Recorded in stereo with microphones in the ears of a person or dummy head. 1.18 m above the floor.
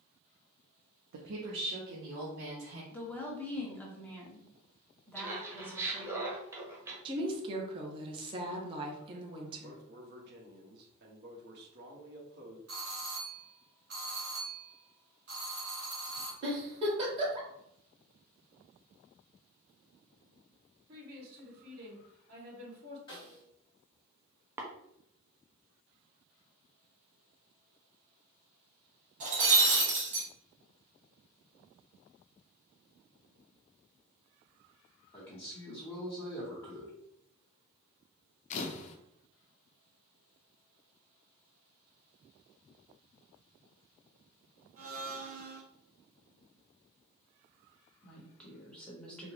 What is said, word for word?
The paper shook in the old man's hand. The well-being of man. That is what Jimmy Scarecrow led a sad life in the winter. Both were Virginians, and both were strongly opposed. Previous to the feeding, I had been forced to... I can see as well as I ever could. My dear, said Mister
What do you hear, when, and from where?
1.1 s a woman speaking: 80° right, 0.5 m; by 2.8 s 70° right (ahead or behind), 1.7 m
2.9 s a woman speaking: 10° left (ahead or behind), 1.1 m
5.2 s laughter: 15° right (ahead or behind), 1.3 m
7.0 s a woman speaking: 25° right (ahead or behind), 0.7 m
9.6 s a man speaking: 55° right (ahead or behind), 1.4 m
12.7 s a doorbell: 50° right (ahead or behind), 1.8 m
16.4 s a giggle: 30° right (ahead or behind), 2.0 m
20.9 s a woman speaking: 55° right (ahead or behind), 2 m
23.1 s a snare drum: 25° left (ahead or behind), 1.3 m
24.6 s tapping: 10° right (ahead or behind), 0.6 m
29.2 s breaking glass: 40° right (ahead or behind), 1.4 m
35.1 s a man speaking: 10° left (ahead or behind), 1.2 m
38.5 s a camera shutter: 40° left (ahead or behind), 0.5 m
44.8 s a blender: 45° right (ahead or behind), 0.5 m
48.0 s a woman speaking: 5° left (ahead or behind), 1.2 m